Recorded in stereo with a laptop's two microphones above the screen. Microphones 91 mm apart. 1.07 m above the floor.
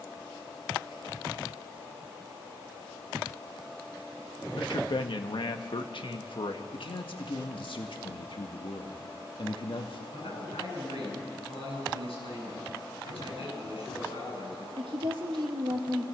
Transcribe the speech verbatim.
Benyon ran thirteen three. The cats began to search for him through the wood, and they could not Like he doesn't even let them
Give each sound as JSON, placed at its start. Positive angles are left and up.
{"t": 4.5, "sound": "a man speaking", "side_deg": 60, "distance_m": 1.0}
{"t": 6.7, "sound": "a man speaking", "side_deg": 65, "distance_m": 1.7}
{"t": 10.1, "sound": "a man speaking", "side_deg": 80, "distance_m": 9.0}
{"t": 14.8, "sound": "a woman speaking", "side_deg": -65, "distance_m": 1.7}